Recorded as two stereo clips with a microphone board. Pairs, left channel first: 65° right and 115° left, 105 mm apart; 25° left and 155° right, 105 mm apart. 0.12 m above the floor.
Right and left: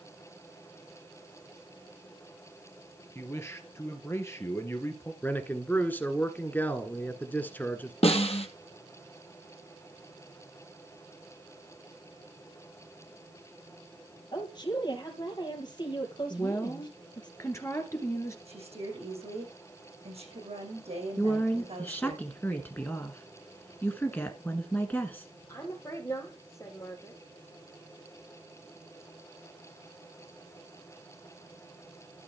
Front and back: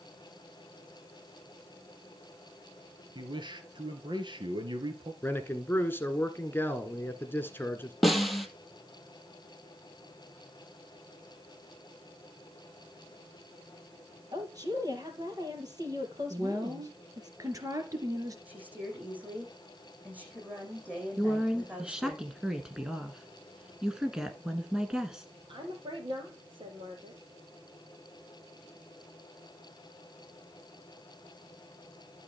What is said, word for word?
He wished to embrace you, and you repulsed. Rennick and Bruce are working gallantly at the discharges. Oh, Julia, how glad I am to see you at close range. Well, it's contrived to be in this. She steered easily, and she could run day and night. You are in a shocking hurry to be off. You forget one of my guests. I'm afraid not, said Margaret.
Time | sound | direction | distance
3.1 | a man speaking | 125° right | 1.9 m
5.2 | a man speaking | 20° right | 1.4 m
8.0 | a snare drum | 70° right | 1.6 m
14.3 | a woman speaking | 110° right | 3.5 m
16.3 | a woman speaking | 115° right | 2.5 m
18.4 | a woman speaking | 125° left | 5.5 m
21.2 | a woman speaking | 90° right | 1.1 m
25.5 | a woman speaking | 125° right | 3.5 m